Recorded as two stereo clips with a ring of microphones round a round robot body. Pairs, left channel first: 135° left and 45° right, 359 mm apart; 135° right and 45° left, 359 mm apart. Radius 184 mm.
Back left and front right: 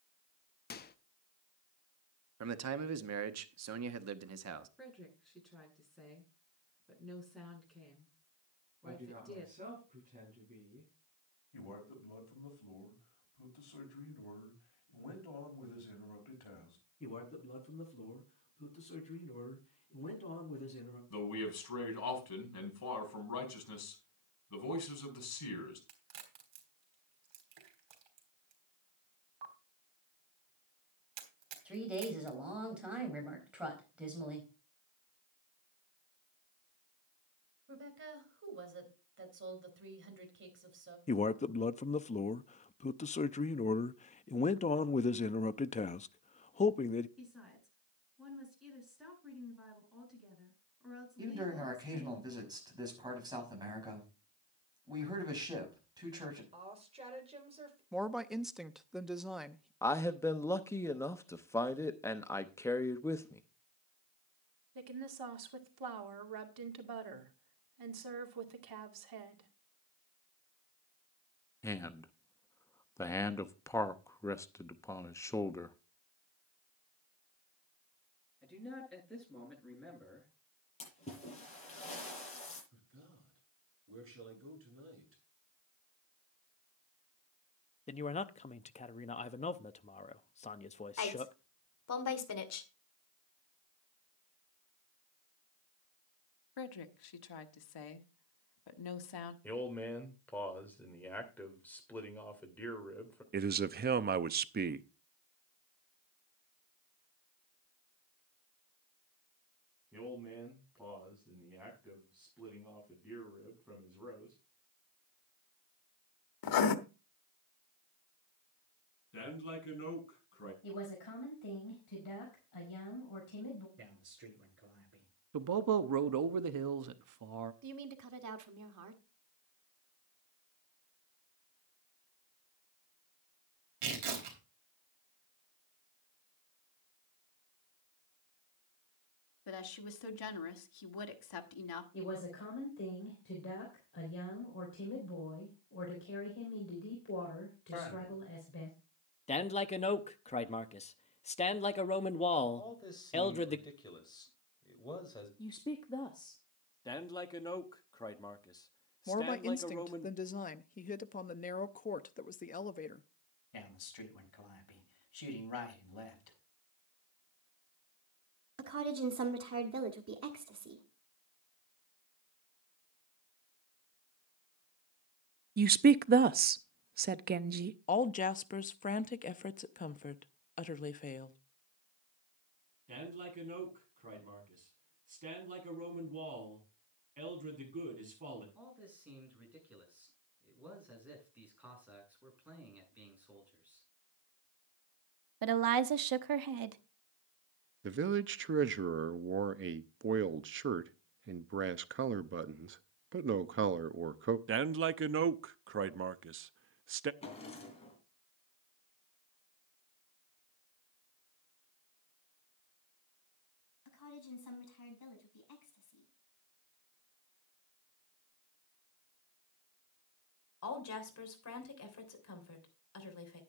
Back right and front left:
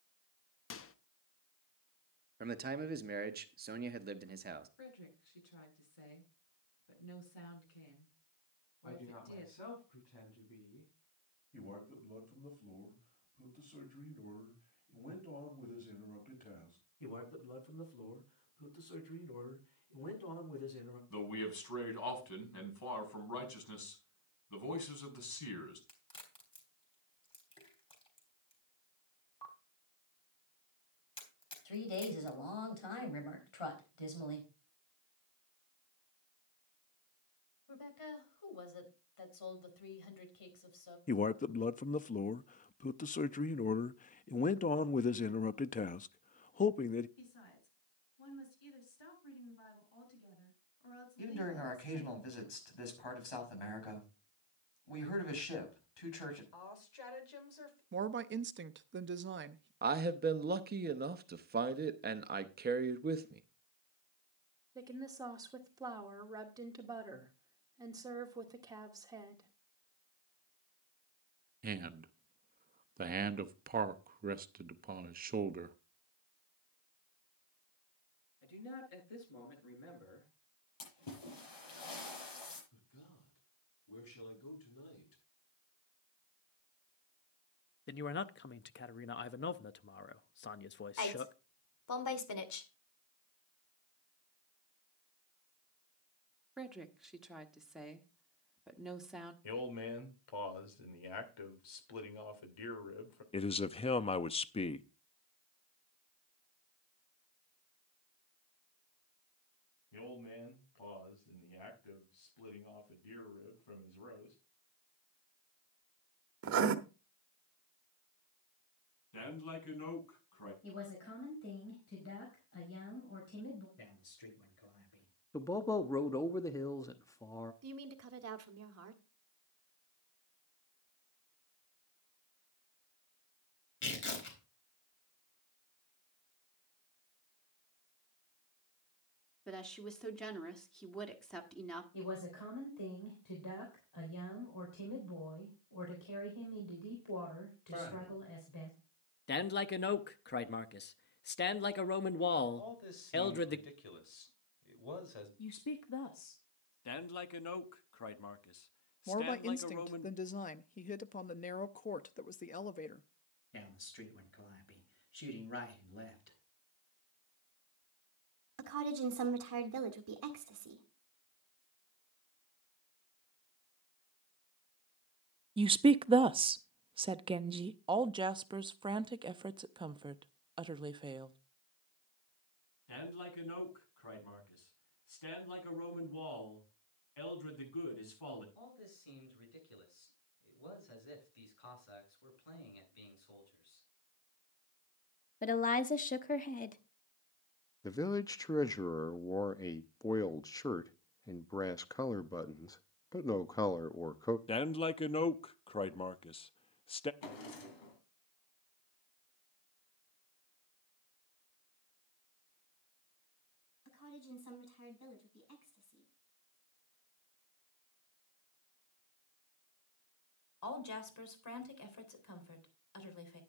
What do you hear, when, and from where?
0.7 s a microwave: 170° right, 0.8 m
2.4 s a man speaking: 15° right, 1.0 m
4.8 s a woman speaking: 135° right, 8.5 m
8.8 s a man speaking: 110° right, 6.5 m
11.5 s a man speaking: 155° left, 4 m
17.0 s a man speaking: 155° right, 8 m
21.1 s a man speaking: straight behind, 4.5 m
25.9 s a crack: 60° right, 3.5 m
31.6 s a woman speaking: 130° right, 4 m
37.7 s a woman speaking: 105° right, 4 m
41.1 s a man speaking: 175° right, 0.5 m
47.2 s a woman speaking: 135° right, 9 m
51.2 s a man speaking: 125° right, 5.5 m
56.5 s a woman speaking: 120° right, 3.5 m
57.9 s a woman speaking: 45° left, 0.7 m
59.8 s a man speaking: 60° left, 0.9 m
64.8 s a woman speaking: 35° right, 2.5 m
71.6 s a man speaking: 65° left, 0.7 m
78.4 s a man speaking: 135° right, 9 m
80.8 s a splash: 150° right, 8 m
82.7 s a man speaking: 100° right, 8 m
87.9 s a man speaking: 165° right, 0.6 m
91.0 s a woman speaking: straight behind, 2.0 m
96.6 s a woman speaking: 135° left, 1.4 m
99.4 s a man speaking: 140° right, 2.5 m
103.3 s a man speaking: 75° right, 0.6 m
109.9 s a man speaking: 130° right, 5.5 m
116.4 s writing: 100° left, 1.0 m
119.1 s a man speaking: 165° right, 7 m
120.6 s a woman speaking: 170° left, 4.5 m
123.8 s a man speaking: 100° right, 8 m
125.3 s a man speaking: 55° right, 0.9 m
127.6 s a woman speaking: 5° right, 1.6 m
133.8 s tearing paper: 75° right, 4 m
139.5 s a woman speaking: 135° left, 1.8 m
141.9 s a woman speaking: 170° right, 3.5 m
147.7 s a man speaking: 150° left, 3.5 m
149.3 s a man speaking: 170° right, 0.9 m
152.6 s a man speaking: 145° right, 3 m
155.4 s a woman speaking: 150° right, 1.2 m
156.8 s a man speaking: 150° right, 1.1 m
159.1 s a woman speaking: straight behind, 0.6 m
163.5 s a man speaking: 165° left, 4.5 m
168.6 s a woman speaking: 5° left, 1.5 m
175.6 s a woman speaking: 15° right, 0.5 m
177.9 s a woman speaking: 105° left, 0.5 m
182.9 s a man speaking: 115° right, 8 m
188.6 s a man speaking: 130° right, 7.5 m
195.4 s a woman speaking: 70° right, 1.0 m
197.8 s a man speaking: 65° right, 0.6 m
204.5 s a man speaking: 70° right, 0.5 m
207.2 s a drawer: 150° right, 3 m
213.8 s a woman speaking: 175° left, 6 m
220.6 s a woman speaking: 175° right, 3.5 m